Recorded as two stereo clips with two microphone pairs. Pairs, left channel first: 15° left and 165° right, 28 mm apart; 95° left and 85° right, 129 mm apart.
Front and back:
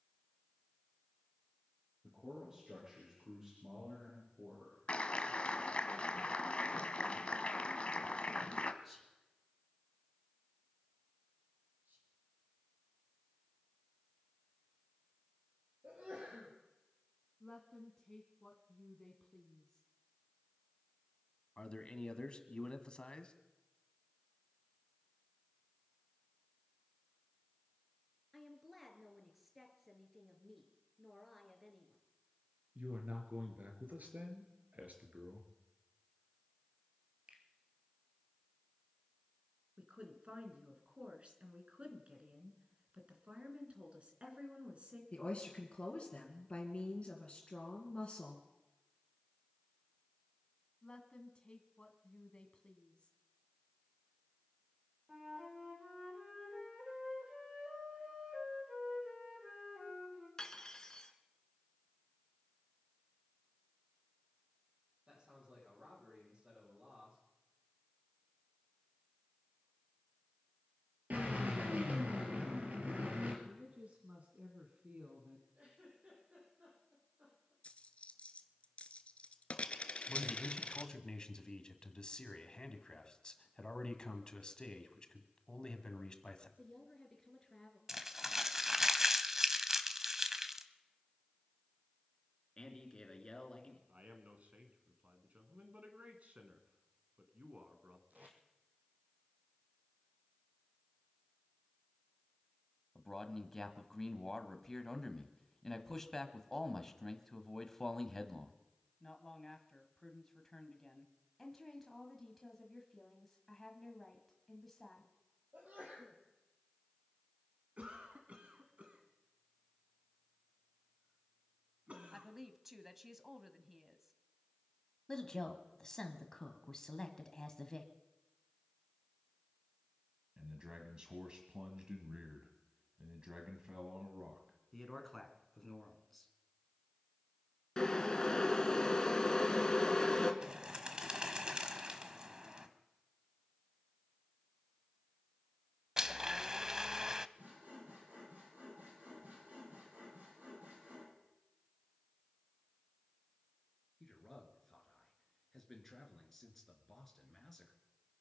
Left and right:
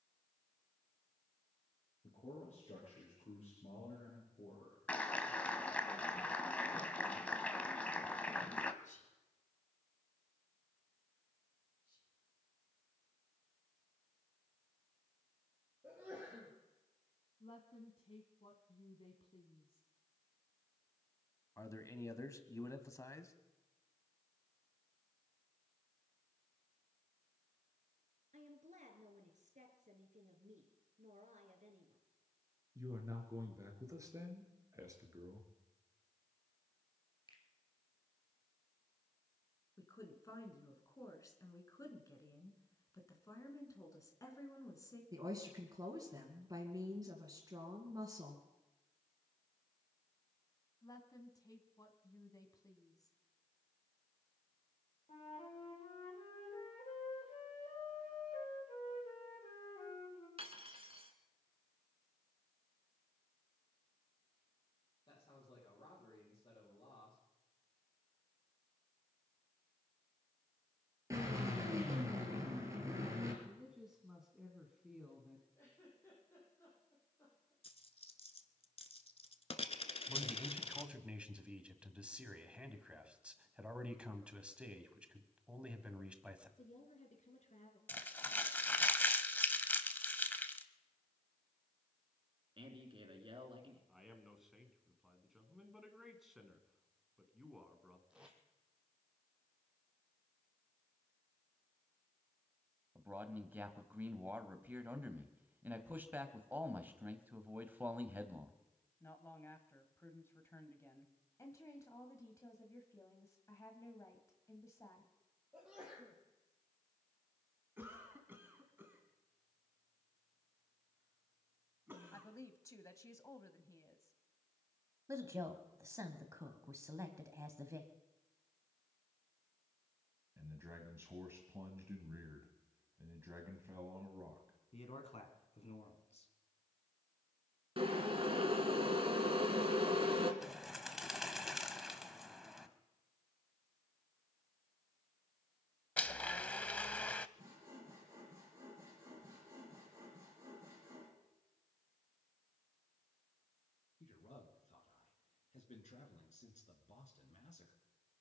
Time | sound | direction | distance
2.0 | a man speaking | 130° left | 6.5 m
4.9 | a clap | 20° left | 1.1 m
8.8 | whispering | 110° left | 5.5 m
11.8 | whispering | 160° right | 7 m
15.8 | a sneeze | 165° right | 4 m
17.4 | a woman speaking | 85° left | 1.5 m
21.6 | a man speaking | 40° left | 1.3 m
28.3 | a woman speaking | 80° right | 3.5 m
32.8 | a man speaking | 150° right | 3 m
37.3 | a finger snap | 145° left | 3 m
39.8 | a woman speaking | 155° left | 3 m
45.1 | a woman speaking | 35° right | 2.5 m
50.8 | a woman speaking | 45° left | 2 m
55.1 | a flute | 130° left | 5.5 m
60.4 | cutlery clinking | 55° right | 1.6 m
65.1 | a man speaking | 145° left | 10 m
71.1 | a drill | 155° right | 3.5 m
73.4 | a man speaking | 175° right | 1.9 m
75.5 | a giggle | 160° left | 8.5 m
77.6 | a dropped coin | 55° left | 1.0 m
80.1 | a man speaking | 15° right | 1.6 m
86.6 | a woman speaking | 80° left | 3.5 m
87.9 | crumpling | 145° left | 0.8 m
92.6 | a man speaking | 45° right | 3 m
93.9 | a man speaking | 175° right | 2.5 m
98.1 | tape being pulled | 170° right | 3 m
103.0 | a man speaking | 40° right | 1.0 m
109.0 | a man speaking | 55° left | 1.6 m
111.4 | a woman speaking | 85° left | 1.6 m
115.5 | a sneeze | 170° right | 6 m
117.8 | a cough | 155° right | 2 m
122.1 | a woman speaking | 120° left | 1.1 m
125.1 | a woman speaking | 40° right | 1.1 m
130.4 | a man speaking | 140° right | 1.6 m
134.7 | a man speaking | 100° left | 2.5 m
137.8 | boiling | 50° right | 1.9 m
140.4 | a bird | 175° right | 1.2 m
146.0 | a blender | 155° left | 0.5 m
147.4 | sawing | 155° right | 6.5 m
154.0 | a man speaking | 95° left | 3.5 m